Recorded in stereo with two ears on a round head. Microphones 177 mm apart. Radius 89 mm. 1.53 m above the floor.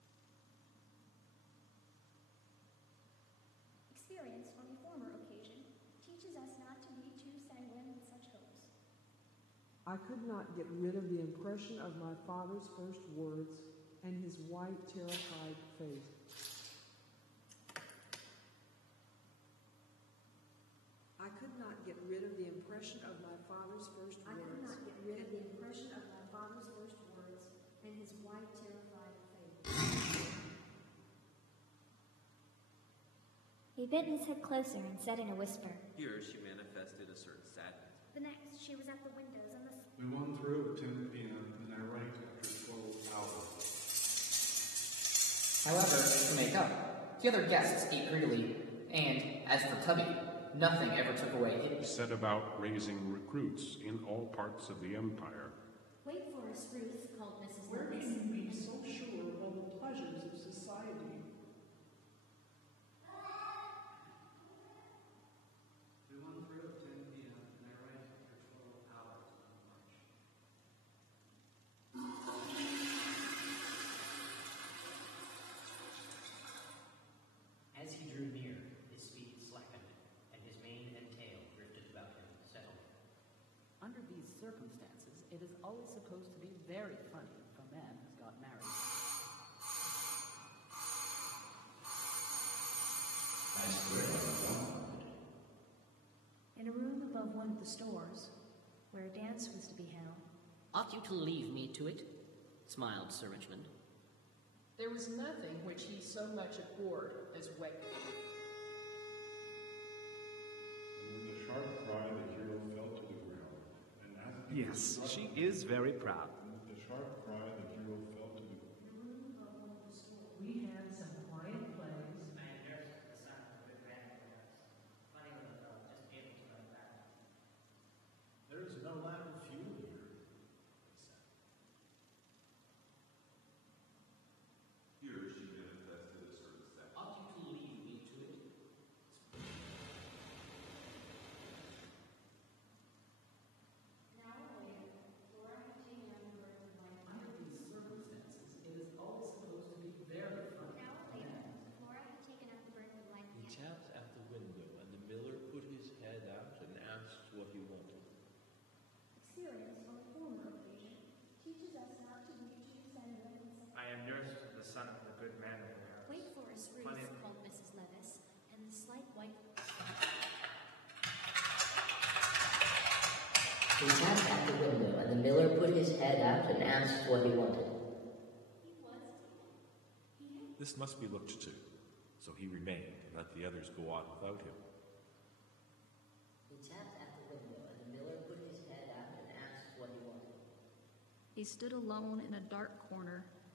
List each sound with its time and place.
3.9 s a woman speaking: 5° left (ahead or behind), 1.7 m
9.9 s a woman speaking: 10° left (ahead or behind), 0.5 m
15.1 s a zipper: 40° right (ahead or behind), 3.5 m
17.5 s crushing: 5° left (ahead or behind), 0.9 m
21.2 s a woman speaking: 45° left (ahead or behind), 1.1 m
24.2 s a woman speaking: 10° right (ahead or behind), 2.5 m
29.6 s a zipper: 25° left (ahead or behind), 1.9 m
33.8 s a woman speaking: 25° right (ahead or behind), 0.7 m
36.0 s a man speaking: 65° left (ahead or behind), 0.9 m
38.1 s a woman speaking: 55° left (ahead or behind), 1.0 m
40.0 s a man speaking: 40° right (ahead or behind), 2.5 m
42.4 s cutlery clinking: 25° right (ahead or behind), 4.5 m
45.6 s a man speaking: 20° right (ahead or behind), 1.8 m
51.8 s a man speaking: centre (ahead or behind), 0.8 m
56.0 s a woman speaking: 10° right (ahead or behind), 2.5 m
57.7 s a woman speaking: 35° right (ahead or behind), 3 m
63.0 s a cat meowing: 80° right, 5.5 m
66.1 s a man speaking: 60° right (ahead or behind), 3.5 m
71.9 s a toilet flushing: 70° right (ahead or behind), 2.5 m
77.7 s a man speaking: 10° left (ahead or behind), 2.5 m
83.8 s a man speaking: 5° right (ahead or behind), 1.3 m
88.6 s a doorbell: 10° right (ahead or behind), 5 m
93.5 s a man speaking: 55° right (ahead or behind), 5 m
96.6 s a woman speaking: 45° right (ahead or behind), 1.2 m
100.7 s a man speaking: 60° right (ahead or behind), 0.8 m
104.8 s a woman speaking: 20° right (ahead or behind), 1.7 m
107.8 s a violin: 20° left (ahead or behind), 0.8 m
111.0 s a man speaking: 45° right (ahead or behind), 3.5 m
114.5 s a man speaking: 70° right (ahead or behind), 0.6 m
116.4 s a man speaking: 35° left (ahead or behind), 2.0 m
118.8 s a woman speaking: 80° right, 5.5 m
120.3 s a woman speaking: 5° left (ahead or behind), 3 m
122.3 s a man speaking: 55° right (ahead or behind), 5 m
128.5 s a man speaking: 30° right (ahead or behind), 3 m
135.0 s a man speaking: 80° right, 2 m
136.9 s a man speaking: 85° right, 4.5 m
139.3 s an explosion: 5° left (ahead or behind), 3 m
144.1 s a woman speaking: 25° right (ahead or behind), 4.5 m
147.1 s a man speaking: 60° right (ahead or behind), 5.5 m
150.7 s a woman speaking: 45° right (ahead or behind), 1.9 m
153.3 s a man speaking: 40° right (ahead or behind), 1.3 m
159.2 s a woman speaking: 20° right (ahead or behind), 1.6 m
163.8 s a man speaking: 75° right (ahead or behind), 2 m
166.1 s a woman speaking: 45° right (ahead or behind), 1.4 m
169.6 s typing on a keyboard: 45° right (ahead or behind), 1.5 m
173.8 s a man speaking: 10° left (ahead or behind), 2 m
178.6 s a woman speaking: 40° right (ahead or behind), 5 m
180.6 s a man speaking: 40° right (ahead or behind), 0.9 m
186.5 s a man speaking: 15° left (ahead or behind), 3 m
191.4 s a woman speaking: 70° left (ahead or behind), 0.5 m